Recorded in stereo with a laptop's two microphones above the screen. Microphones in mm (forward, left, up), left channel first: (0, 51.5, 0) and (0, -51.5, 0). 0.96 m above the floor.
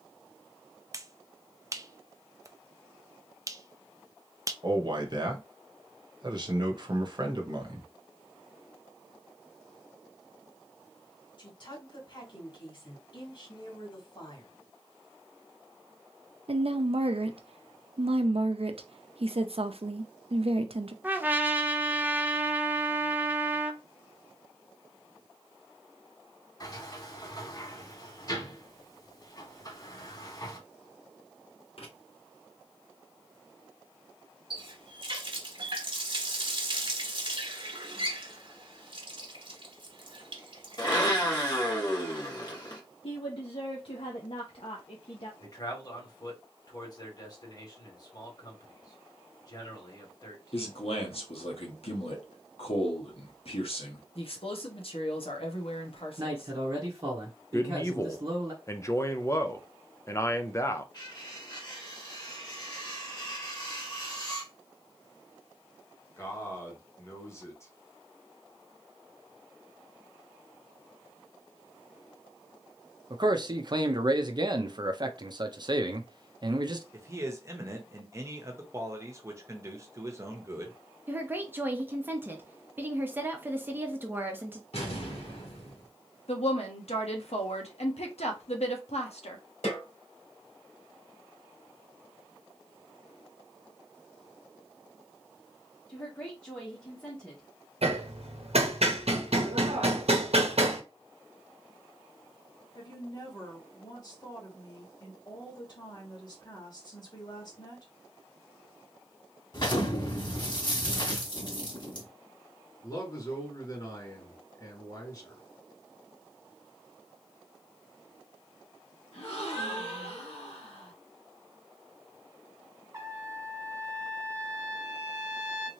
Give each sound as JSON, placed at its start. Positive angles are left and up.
{"t": 0.9, "sound": "a finger snap", "side_deg": -30, "distance_m": 0.5}
{"t": 4.6, "sound": "a man speaking", "side_deg": -45, "distance_m": 1.0}
{"t": 11.4, "sound": "a woman speaking", "side_deg": 50, "distance_m": 2.5}
{"t": 16.5, "sound": "a woman speaking", "side_deg": -65, "distance_m": 0.6}
{"t": 21.0, "sound": "a trumpet", "side_deg": -15, "distance_m": 0.6}
{"t": 26.6, "sound": "a sliding door", "side_deg": 40, "distance_m": 2.5}
{"t": 31.8, "sound": "writing", "side_deg": 75, "distance_m": 2.0}
{"t": 34.5, "sound": "a running tap", "side_deg": -50, "distance_m": 1.0}
{"t": 40.8, "sound": "a blender", "side_deg": 40, "distance_m": 1.7}
{"t": 43.0, "sound": "a woman speaking", "side_deg": 60, "distance_m": 0.7}
{"t": 45.4, "sound": "a man speaking", "side_deg": 40, "distance_m": 2.0}
{"t": 50.5, "sound": "a man speaking", "side_deg": 65, "distance_m": 1.4}
{"t": 54.1, "sound": "a man speaking", "side_deg": 65, "distance_m": 1.3}
{"t": 56.2, "sound": "a man speaking", "side_deg": -35, "distance_m": 1.0}
{"t": 57.5, "sound": "a man speaking", "side_deg": 30, "distance_m": 0.5}
{"t": 60.9, "sound": "cutlery clinking", "side_deg": 40, "distance_m": 1.9}
{"t": 66.2, "sound": "a man speaking", "side_deg": 25, "distance_m": 1.3}
{"t": 73.1, "sound": "a man speaking", "side_deg": -45, "distance_m": 0.6}
{"t": 76.9, "sound": "a man speaking", "side_deg": -30, "distance_m": 1.0}
{"t": 81.1, "sound": "a woman speaking", "side_deg": -20, "distance_m": 1.1}
{"t": 84.7, "sound": "an explosion", "side_deg": 75, "distance_m": 1.6}
{"t": 86.3, "sound": "a woman speaking", "side_deg": 80, "distance_m": 1.1}
{"t": 89.6, "sound": "a snare drum", "side_deg": 85, "distance_m": 2.5}
{"t": 95.9, "sound": "a woman speaking", "side_deg": 20, "distance_m": 1.5}
{"t": 97.8, "sound": "hammering", "side_deg": -75, "distance_m": 0.8}
{"t": 102.8, "sound": "a woman speaking", "side_deg": 45, "distance_m": 1.3}
{"t": 109.5, "sound": "an explosion", "side_deg": 45, "distance_m": 2.0}
{"t": 112.8, "sound": "a man speaking", "side_deg": 40, "distance_m": 2.5}
{"t": 119.1, "sound": "a gasp", "side_deg": 75, "distance_m": 2.0}
{"t": 122.9, "sound": "a trumpet", "side_deg": -30, "distance_m": 1.1}